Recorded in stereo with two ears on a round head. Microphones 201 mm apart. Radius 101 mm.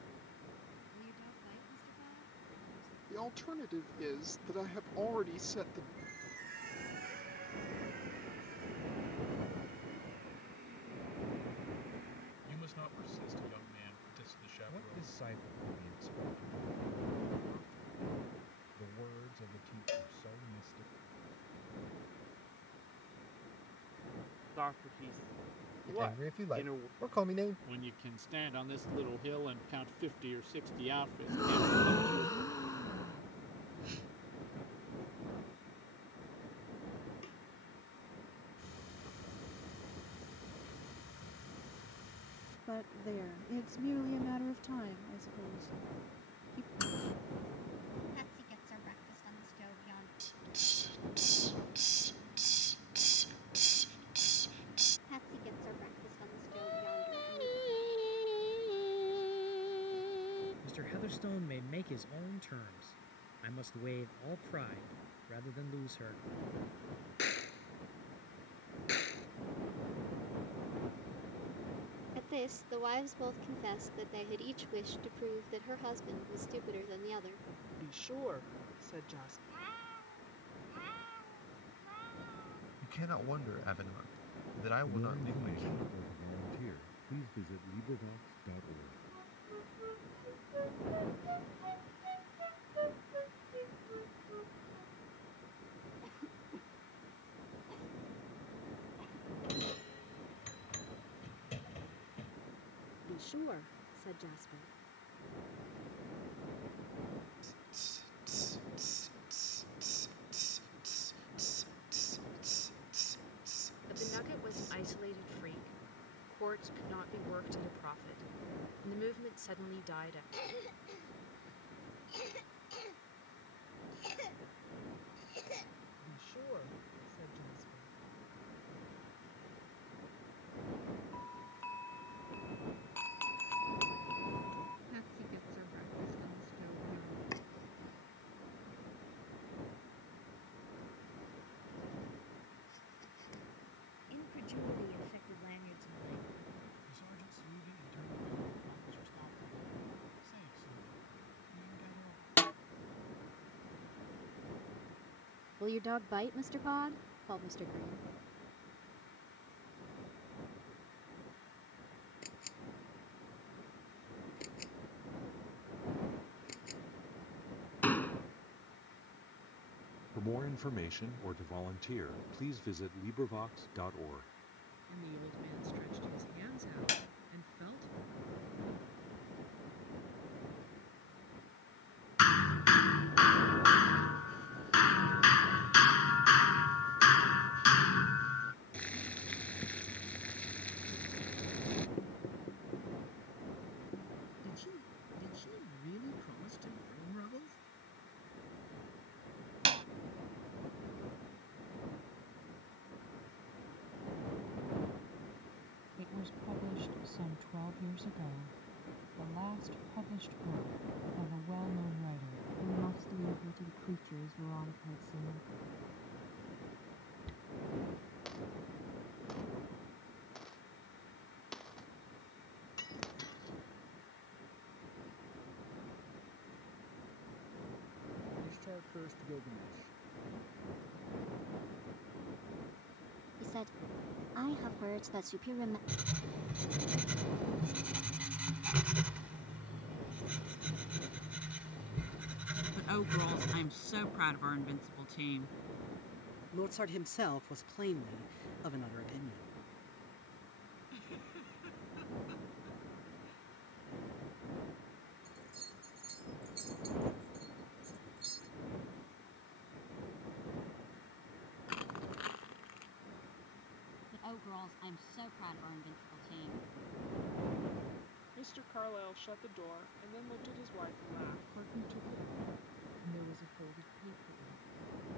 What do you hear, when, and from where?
0.9 s a woman speaking: 75° left (ahead or behind)
3.1 s a woman speaking: centre (ahead or behind)
6.0 s a squeak: 40° right (ahead or behind)
12.4 s a man speaking: 45° left (ahead or behind)
14.7 s a man speaking: 50° left (ahead or behind)
19.9 s a cowbell: 55° left (ahead or behind)
24.6 s a man speaking: 10° right (ahead or behind)
25.9 s a man speaking: centre (ahead or behind)
27.7 s a man speaking: 30° right (ahead or behind)
31.3 s a gasp: 15° left (ahead or behind)
33.8 s a whoosh: 40° right (ahead or behind)
37.2 s tapping: 25° left (ahead or behind)
38.6 s ticking: 65° left (ahead or behind)
42.7 s a woman speaking: 10° left (ahead or behind)
46.8 s a microwave: 80° left
48.1 s a woman speaking: 35° left (ahead or behind)
50.2 s a hiss: 35° right (ahead or behind)
55.1 s a woman speaking: 30° left (ahead or behind)
56.5 s singing: 25° left (ahead or behind)
60.6 s a man speaking: 35° left (ahead or behind)
67.2 s a gunshot: 50° left (ahead or behind)
72.2 s a woman speaking: 35° right (ahead or behind)
77.8 s a woman speaking: 5° right (ahead or behind)
79.5 s a cat meowing: 80° right
82.8 s a man speaking: 70° left (ahead or behind)
84.8 s a man speaking: 60° left (ahead or behind)
89.1 s a flute: 25° right (ahead or behind)
96.0 s a cough: 5° right (ahead or behind)
99.4 s a bell: 35° left (ahead or behind)
103.0 s a woman speaking: 50° left (ahead or behind)
107.4 s a hiss: 75° right (ahead or behind)
113.9 s a woman speaking: 60° left (ahead or behind)
120.3 s a cough: 40° left (ahead or behind)
126.0 s a woman speaking: 65° left (ahead or behind)
131.1 s a doorbell: 10° left (ahead or behind)
134.9 s a woman speaking: 65° right (ahead or behind)
137.3 s chopping: 15° left (ahead or behind)
144.1 s a woman speaking: 85° left
146.9 s a man speaking: 75° left (ahead or behind)
152.4 s a snare drum: 10° left (ahead or behind)
155.6 s a woman speaking: 15° right (ahead or behind)
162.2 s a camera shutter: 45° left (ahead or behind)
167.8 s a door slam: 10° left (ahead or behind)
170.2 s a man speaking: 15° left (ahead or behind)
174.9 s a woman speaking: 60° right (ahead or behind)
176.9 s a clap: 35° left (ahead or behind)
182.2 s hammering: 80° left
188.7 s boiling: 5° left (ahead or behind)
192.0 s knocking: 30° left (ahead or behind)
194.4 s a man speaking: 55° left (ahead or behind)
199.7 s a clap: 25° right (ahead or behind)
206.0 s a woman speaking: 25° right (ahead or behind)
212.6 s a woman speaking: 15° left (ahead or behind)
217.3 s a dropped coin: centre (ahead or behind)
222.8 s breaking glass: 15° left (ahead or behind)
228.4 s a man speaking: 15° right (ahead or behind)
233.4 s a woman speaking: 20° right (ahead or behind)
235.9 s writing: 5° right (ahead or behind)
242.8 s a woman speaking: 55° left (ahead or behind)
246.5 s a man speaking: 40° left (ahead or behind)
250.9 s a giggle: 60° left (ahead or behind)
255.2 s a bell: 25° right (ahead or behind)
261.7 s crushing: 65° left (ahead or behind)
264.1 s a woman speaking: 20° left (ahead or behind)
268.4 s a woman speaking: 25° left (ahead or behind)
271.5 s a woman speaking: 55° right (ahead or behind)